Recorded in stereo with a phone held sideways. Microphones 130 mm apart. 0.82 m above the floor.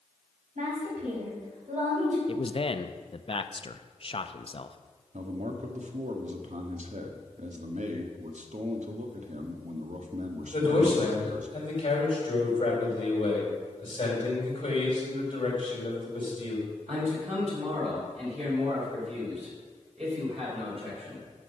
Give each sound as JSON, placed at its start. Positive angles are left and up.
{"t": 0.6, "sound": "a woman speaking", "side_deg": -75, "distance_m": 5.0}
{"t": 2.3, "sound": "a man speaking", "side_deg": 45, "distance_m": 0.6}
{"t": 5.1, "sound": "a man speaking", "side_deg": -65, "distance_m": 1.4}
{"t": 10.5, "sound": "a man speaking", "side_deg": 40, "distance_m": 3.5}
{"t": 16.9, "sound": "a man speaking", "side_deg": -55, "distance_m": 4.5}